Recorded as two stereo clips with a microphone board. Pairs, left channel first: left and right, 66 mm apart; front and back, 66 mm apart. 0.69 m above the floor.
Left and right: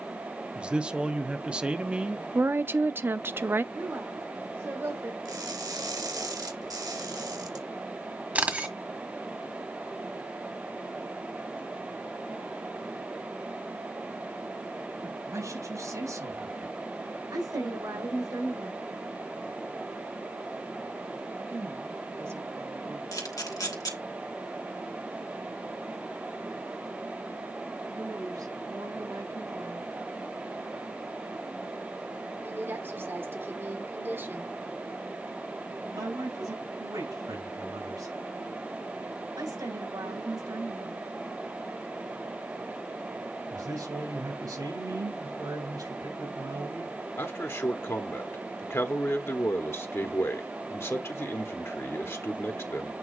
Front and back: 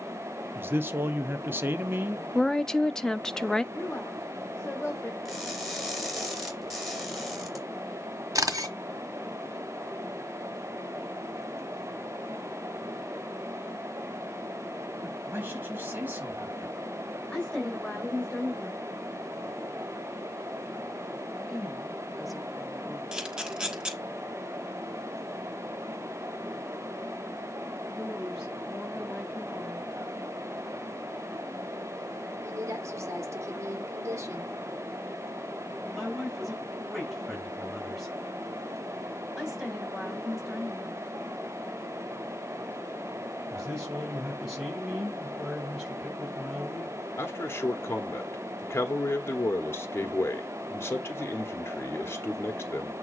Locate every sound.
0.6 s a man speaking: 155° right, 0.8 m
2.4 s a woman speaking: 75° right, 0.5 m
3.7 s a woman speaking: 60° right, 1.3 m
5.2 s crushing: 90° right, 2.5 m
8.3 s a camera shutter: 155° right, 1.6 m
15.0 s a man speaking: 120° right, 3.5 m
17.3 s a woman speaking: 80° right, 3 m
21.4 s a woman speaking: 90° right, 1.3 m
23.1 s a camera shutter: 105° left, 1.8 m
27.9 s a woman speaking: 100° right, 4 m
32.4 s a woman speaking: 140° right, 1.7 m
35.9 s a man speaking: 90° right, 4.5 m
39.4 s a woman speaking: 95° right, 4 m
43.5 s a man speaking: 95° right, 4.5 m
47.2 s a man speaking: 45° left, 1.2 m